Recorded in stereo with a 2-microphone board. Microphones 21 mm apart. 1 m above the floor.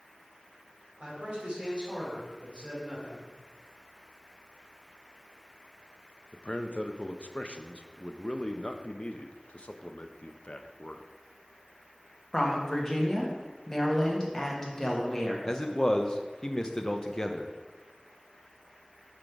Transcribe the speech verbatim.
I pressed his hands harder, but said nothing. The parenthetical expressions would really not be needed to supplement the emphatic word. From Virginia, Maryland, and Delaware. As it was, he missed it altogether.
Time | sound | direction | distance
1.0 | a man speaking | 45° right (ahead or behind) | 3 m
6.3 | a man speaking | 55° left (ahead or behind) | 0.6 m
12.3 | a woman speaking | 20° left (ahead or behind) | 1.6 m
15.4 | a man speaking | 30° left (ahead or behind) | 0.5 m